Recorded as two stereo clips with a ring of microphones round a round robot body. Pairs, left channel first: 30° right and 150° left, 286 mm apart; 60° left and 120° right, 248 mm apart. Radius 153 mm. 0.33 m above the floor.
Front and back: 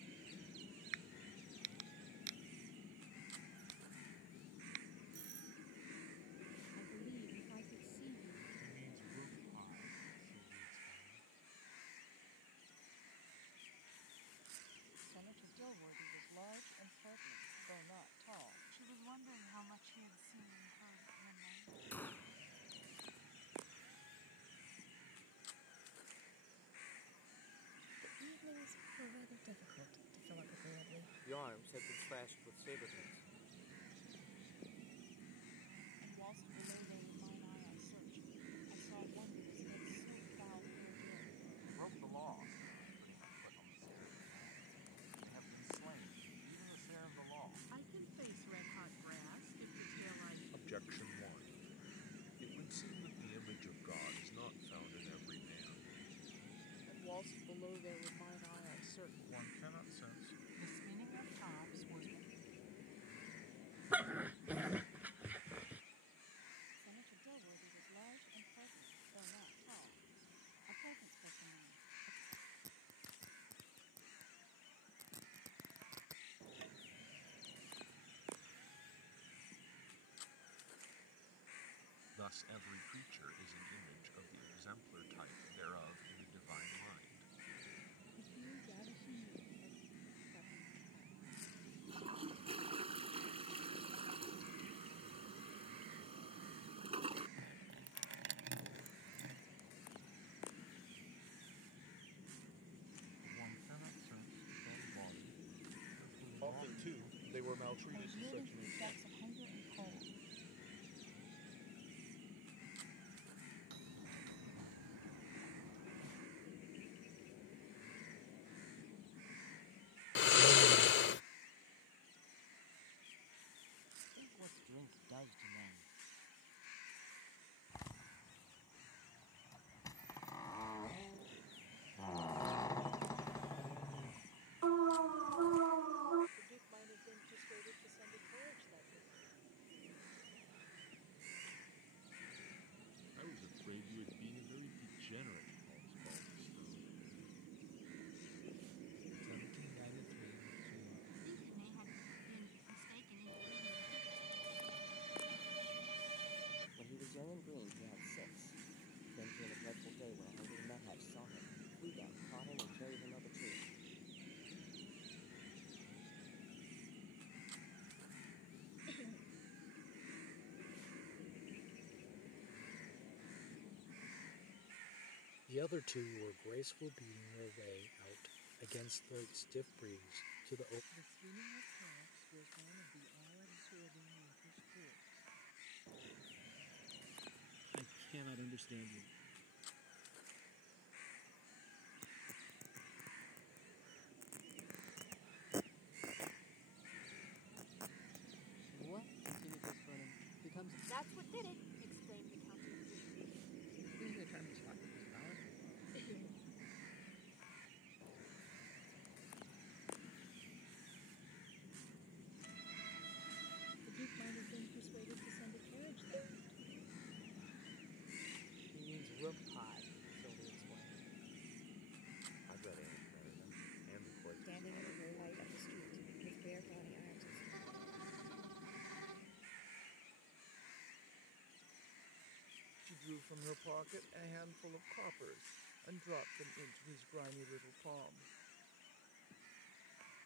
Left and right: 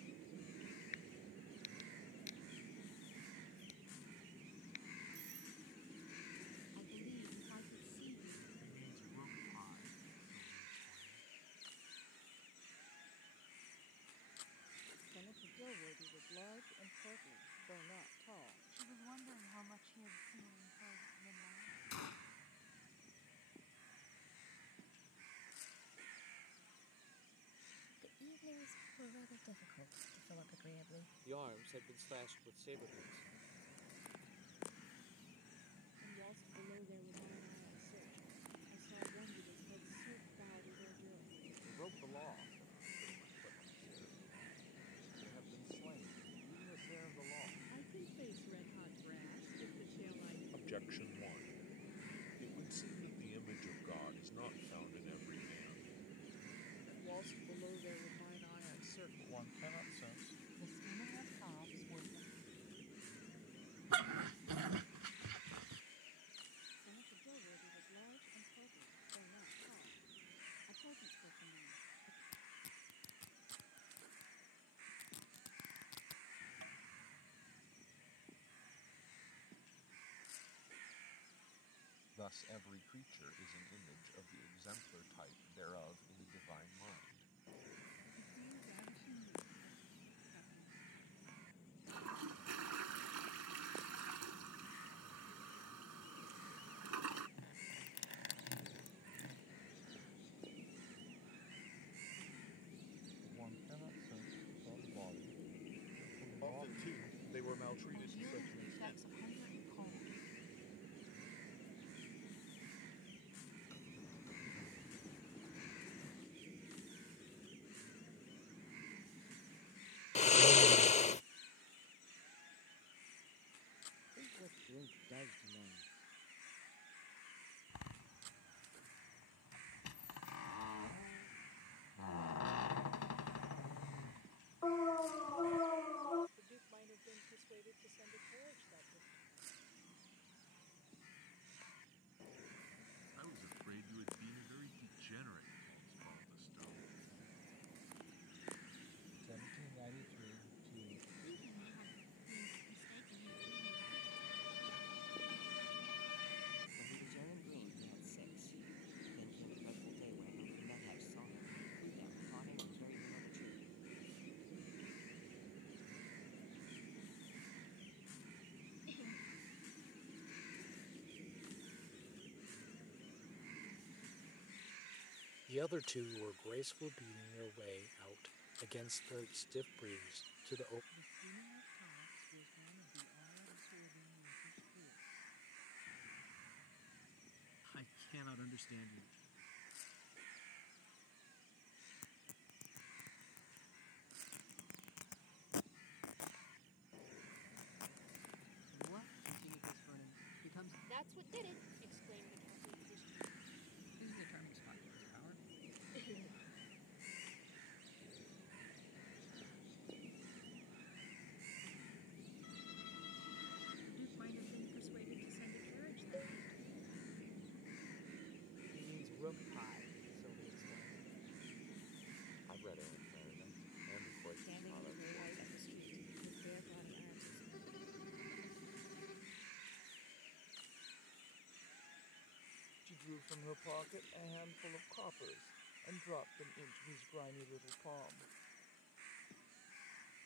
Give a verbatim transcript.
Evenings were rather difficult to fill up agreeably. The arms had been slashed with saber pins. And whilst below they lay on my search, I saw wonders that so foul and enduring. Broke the law. They have been slain, even as they're in the law. I can face red hot brass if the tail light. Objection one. It would seem that the image of God is not found in every man. Whilst below there with mine eye I search. One cannot sense. The skin of your palms would. Senator Dilworthy was large and potent, though not tall. A potent specimen. Thus every creature is an image of the exemplar type thereof in the divine world. Often, too, they were maltreated in such ways. Of hunger and cold. Drink does to me. The Duke might have been persuaded to send a carriage that distance. I was afraid you had been a very degenerate, Balthasar. seventeen ninety-three to... He was young and green, he had six. Then came a dreadful day when he could not have saw him, flew down, caught him, and carried him up a tree. The other two were gracefully beating their way out against the stiff breeze to the open. The funeral cross was one of the already serving Winter's court. I cannot understand you. What? Continued this running. Becomes. That's what did it, exclaimed the captain. Who's the trying to stop this, right? The Duke might have been persuaded to send a carriage there. Rook pie, Sylvie explained. I've read Anne Clarendon and the Courts of Standing on the railway up the street, with bare body arms. She drew from her pocket a handful of coppers and dropped them into his grimy little palm.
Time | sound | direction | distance
0.9 | a crack | 125° left | ?
5.1 | a doorbell | 175° right | ?
6.7 | a woman speaking | 30° left | ?
8.6 | a man speaking | 90° left | ?
15.1 | a woman speaking | 140° left | ?
18.7 | a woman speaking | 155° left | ?
21.9 | a gunshot | 55° left | ?
27.9 | a woman speaking | 105° left | ?
31.2 | a man speaking | 105° right | ?
36.0 | a woman speaking | straight behind | ?
41.6 | a man speaking | 135° left | ?
47.7 | a woman speaking | 125° left | ?
50.5 | a man speaking | 15° left | ?
56.9 | a woman speaking | 35° left | ?
59.2 | a man speaking | straight ahead | ?
60.6 | a woman speaking | 140° left | ?
63.9 | a dog barking | 125° right | ?
66.8 | a woman speaking | 115° left | ?
72.3 | tearing paper | 70° left | ?
76.6 | tapping | 165° right | ?
82.2 | a man speaking | 135° left | ?
88.2 | a woman speaking | 45° left | ?
91.9 | a toilet flushing | 140° right | ?
97.4 | dripping | 105° left | ?
103.2 | a man speaking | 165° left | ?
106.4 | a man speaking | 100° left | ?
107.9 | a woman speaking | 80° left | ?
113.7 | a bell | 140° left | ?
120.2 | snoring | 5° left | ?
124.2 | a man speaking | 170° left | ?
127.7 | a door slam | 50° left | ?
134.6 | an alarm | 130° left | ?
136.4 | a woman speaking | 160° right | ?
143.2 | a man speaking | 140° right | ?
149.2 | a man speaking | 175° left | ?
151.2 | a woman speaking | 110° left | ?
153.3 | a violin | 80° left | ?
156.8 | a man speaking | 45° left | ?
162.6 | a snare drum | 175° right | ?
168.9 | laughter | 40° left | ?
175.5 | a man speaking | 30° right | ?
180.9 | a woman speaking | 155° right | ?
187.6 | a man speaking | 85° left | ?
192.0 | tearing paper | 70° left | ?
198.7 | a man speaking | 45° left | ?
200.9 | a woman speaking | 105° right | ?
204.0 | a man speaking | 55° left | ?
205.9 | laughter | 20° left | ?
212.4 | a violin | 95° left | ?
213.9 | a woman speaking | 40° left | ?
216.1 | a cowbell | 155° left | ?
218.7 | a man speaking | 165° right | ?
222.5 | a man speaking | straight ahead | ?
224.4 | a woman speaking | 30° left | ?
227.5 | a violin | 125° left | ?
232.9 | a woman speaking | 115° left | ?